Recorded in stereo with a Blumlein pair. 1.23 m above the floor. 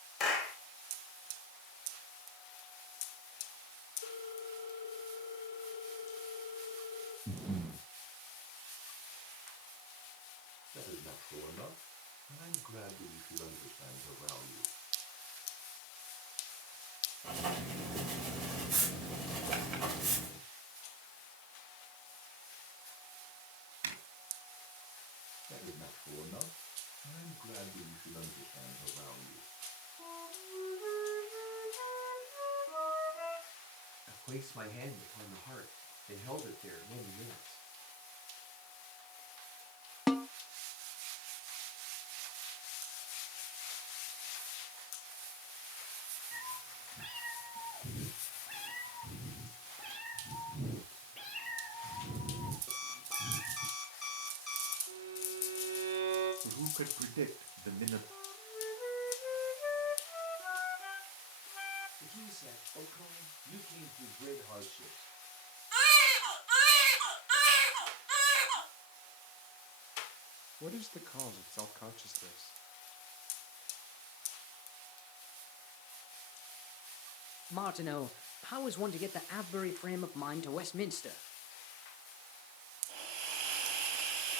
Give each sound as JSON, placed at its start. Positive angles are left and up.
{"t": 0.2, "sound": "a clap", "azimuth_deg": 20, "distance_m": 5.0}
{"t": 4.0, "sound": "a ringtone", "azimuth_deg": 70, "distance_m": 2.0}
{"t": 7.3, "sound": "breathing", "azimuth_deg": -5, "distance_m": 1.5}
{"t": 10.7, "sound": "a man speaking", "azimuth_deg": 5, "distance_m": 9.5}
{"t": 17.2, "sound": "writing", "azimuth_deg": -20, "distance_m": 6.0}
{"t": 23.8, "sound": "a zipper", "azimuth_deg": -60, "distance_m": 3.0}
{"t": 25.5, "sound": "a man speaking", "azimuth_deg": 0, "distance_m": 7.5}
{"t": 30.0, "sound": "a flute", "azimuth_deg": 10, "distance_m": 7.0}
{"t": 34.1, "sound": "a man speaking", "azimuth_deg": -5, "distance_m": 7.0}
{"t": 40.1, "sound": "a snare drum", "azimuth_deg": 0, "distance_m": 0.6}
{"t": 46.3, "sound": "a cat meowing", "azimuth_deg": 0, "distance_m": 5.5}
{"t": 52.7, "sound": "an alarm clock", "azimuth_deg": 5, "distance_m": 4.0}
{"t": 54.9, "sound": "a violin", "azimuth_deg": -60, "distance_m": 2.5}
{"t": 56.4, "sound": "a man speaking", "azimuth_deg": -60, "distance_m": 2.0}
{"t": 58.1, "sound": "a flute", "azimuth_deg": 15, "distance_m": 1.2}
{"t": 62.0, "sound": "a man speaking", "azimuth_deg": -15, "distance_m": 8.5}
{"t": 65.7, "sound": "a baby crying", "azimuth_deg": -30, "distance_m": 4.5}
{"t": 70.6, "sound": "a man speaking", "azimuth_deg": 15, "distance_m": 2.0}
{"t": 77.5, "sound": "a man speaking", "azimuth_deg": 30, "distance_m": 1.6}
{"t": 82.9, "sound": "a hiss", "azimuth_deg": -35, "distance_m": 4.0}